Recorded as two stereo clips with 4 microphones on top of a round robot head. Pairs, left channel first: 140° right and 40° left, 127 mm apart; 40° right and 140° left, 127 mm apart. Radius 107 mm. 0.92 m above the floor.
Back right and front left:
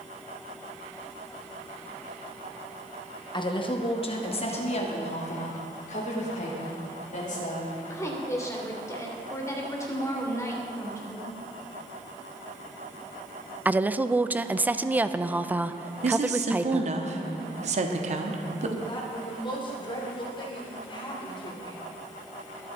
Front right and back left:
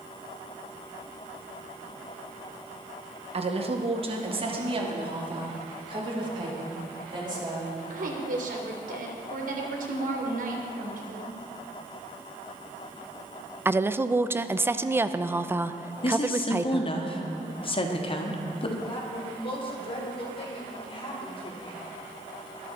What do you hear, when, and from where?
3.3 s a woman speaking: 170° left, 1.7 m; by 7.7 s 165° right, 5.5 m
7.9 s a woman speaking: 150° left, 3 m
13.7 s a woman speaking: 95° left, 0.7 m
16.0 s a woman speaking: 10° left, 1.5 m
18.9 s a woman speaking: 90° right, 3.5 m